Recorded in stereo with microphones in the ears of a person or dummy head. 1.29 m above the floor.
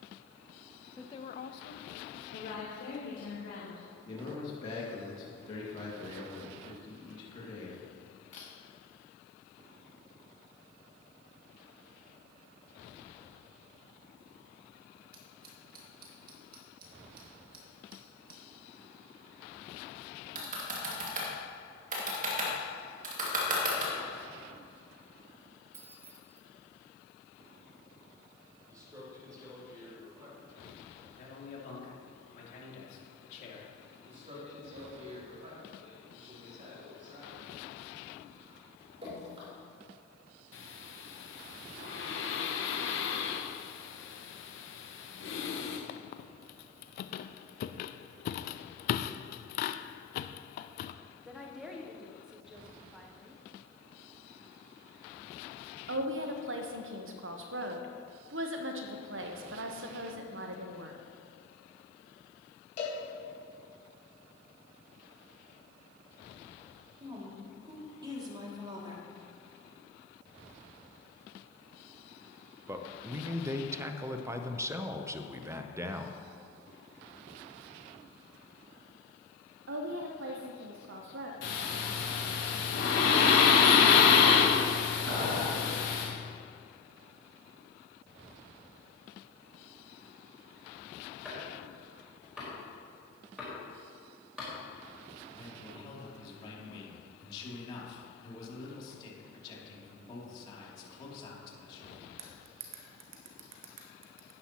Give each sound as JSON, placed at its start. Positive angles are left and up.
{"t": 1.0, "sound": "a woman speaking", "side_deg": 15, "distance_m": 0.6}
{"t": 2.3, "sound": "a woman speaking", "side_deg": 50, "distance_m": 1.5}
{"t": 4.0, "sound": "a man speaking", "side_deg": 45, "distance_m": 2.0}
{"t": 8.3, "sound": "a camera shutter", "side_deg": 35, "distance_m": 1.8}
{"t": 15.1, "sound": "scissors", "side_deg": -50, "distance_m": 1.7}
{"t": 20.4, "sound": "typing on a keyboard", "side_deg": -45, "distance_m": 2.0}
{"t": 25.7, "sound": "keys jangling", "side_deg": -10, "distance_m": 1.5}
{"t": 28.7, "sound": "a man speaking", "side_deg": -15, "distance_m": 4.0}
{"t": 31.1, "sound": "a man speaking", "side_deg": 60, "distance_m": 3.0}
{"t": 34.1, "sound": "a man speaking", "side_deg": -40, "distance_m": 3.0}
{"t": 39.0, "sound": "dripping", "side_deg": -40, "distance_m": 3.5}
{"t": 40.5, "sound": "breathing", "side_deg": 60, "distance_m": 1.2}
{"t": 45.9, "sound": "a squeak", "side_deg": 55, "distance_m": 0.5}
{"t": 51.2, "sound": "a woman speaking", "side_deg": -10, "distance_m": 0.7}
{"t": 55.9, "sound": "a woman speaking", "side_deg": -70, "distance_m": 1.1}
{"t": 62.8, "sound": "a cowbell", "side_deg": 60, "distance_m": 3.5}
{"t": 67.0, "sound": "a woman speaking", "side_deg": -20, "distance_m": 2.5}
{"t": 72.7, "sound": "a man speaking", "side_deg": -10, "distance_m": 0.6}
{"t": 79.7, "sound": "a woman speaking", "side_deg": -75, "distance_m": 0.7}
{"t": 81.4, "sound": "breathing", "side_deg": 55, "distance_m": 2.0}
{"t": 85.0, "sound": "boiling", "side_deg": -75, "distance_m": 4.0}
{"t": 91.2, "sound": "chopping", "side_deg": -10, "distance_m": 4.0}
{"t": 95.3, "sound": "a man speaking", "side_deg": 40, "distance_m": 2.5}
{"t": 102.2, "sound": "cutlery clinking", "side_deg": -50, "distance_m": 1.0}